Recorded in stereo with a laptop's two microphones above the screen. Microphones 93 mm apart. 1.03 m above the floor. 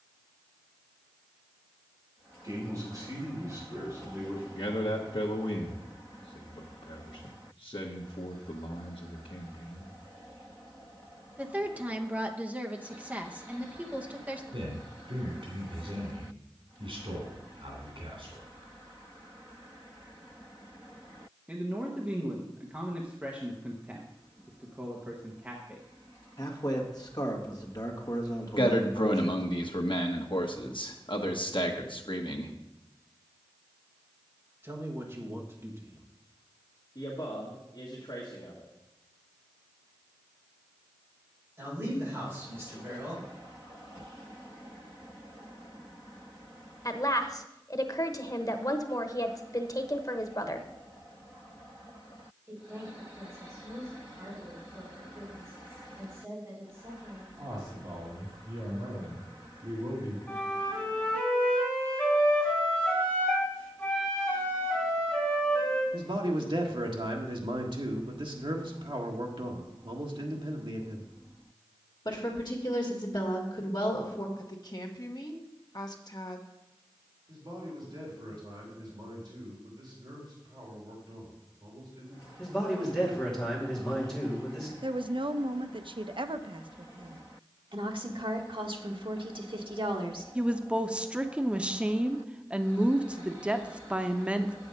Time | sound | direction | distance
2.4 | a man speaking | 40° right (ahead or behind) | 5.5 m
4.5 | a man speaking | 70° left (ahead or behind) | 0.9 m
11.4 | a woman speaking | 15° right (ahead or behind) | 0.8 m
14.5 | a man speaking | 85° right | 3 m
21.5 | a man speaking | 15° right (ahead or behind) | 0.8 m
26.4 | a man speaking | 45° left (ahead or behind) | 1.4 m
28.6 | a man speaking | 65° left (ahead or behind) | 1.1 m
34.6 | a man speaking | 30° right (ahead or behind) | 1.4 m
37.0 | a man speaking | 50° left (ahead or behind) | 1.5 m
41.6 | a man speaking | 25° right (ahead or behind) | 6 m
46.9 | a woman speaking | 40° left (ahead or behind) | 0.9 m
52.5 | a woman speaking | 30° right (ahead or behind) | 3.5 m
57.4 | a man speaking | 50° right (ahead or behind) | 2 m
60.3 | a flute | 25° left (ahead or behind) | 3 m
65.9 | a man speaking | 60° right (ahead or behind) | 1.5 m
72.0 | a woman speaking | 50° left (ahead or behind) | 1.8 m
74.4 | a woman speaking | 45° left (ahead or behind) | 1.1 m
77.3 | a man speaking | 55° right (ahead or behind) | 3.5 m
82.4 | a man speaking | 5° left (ahead or behind) | 2.5 m
84.8 | a woman speaking | 65° right (ahead or behind) | 0.5 m
87.7 | a woman speaking | 65° right (ahead or behind) | 1.3 m
90.3 | a woman speaking | 10° right (ahead or behind) | 0.6 m